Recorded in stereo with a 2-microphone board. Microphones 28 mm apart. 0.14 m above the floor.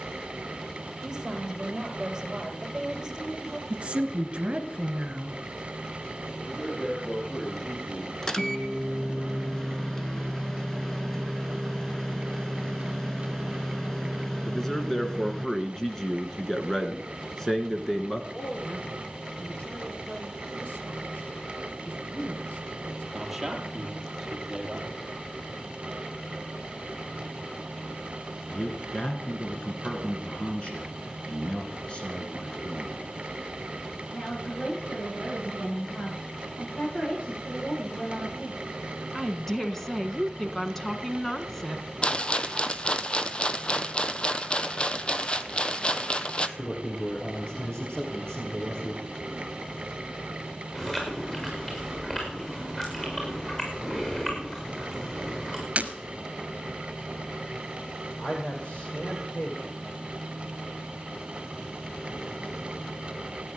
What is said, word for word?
These signs were not works of art, but they are distinctly helpful. It's simply dreadful now. The visitor therefore hurried Jijiu to get ready, saying that they must... Get back into the compartment of the poncho and melt outside my room. Now it's late for the weather beginning, huh? And preparations for the wedding went on a peak. I dare say you think I'm talking nonsense. Looking for almost nice acceptance in the rescue. I have scant cake.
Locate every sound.
1.0 s a woman speaking: 20° right (ahead or behind), 3.5 m
3.7 s a woman speaking: 35° right (ahead or behind), 1.5 m
6.4 s a man speaking: 40° left (ahead or behind), 7 m
8.2 s a microwave: 20° left (ahead or behind), 1.2 m
14.5 s a man speaking: 15° left (ahead or behind), 1.5 m
18.3 s a man speaking: 60° left (ahead or behind), 3.5 m
23.1 s a man speaking: 10° right (ahead or behind), 3.5 m
28.5 s a man speaking: 35° left (ahead or behind), 1.9 m
34.1 s a woman speaking: 65° left (ahead or behind), 10 m
39.1 s a woman speaking: 10° left (ahead or behind), 1.1 m
42.0 s a rattle: 35° left (ahead or behind), 0.7 m
46.6 s a man speaking: 50° left (ahead or behind), 4 m
50.8 s chewing: 20° left (ahead or behind), 5.5 m
55.8 s breaking glass: 55° right (ahead or behind), 1.4 m
58.2 s a man speaking: 50° left (ahead or behind), 8 m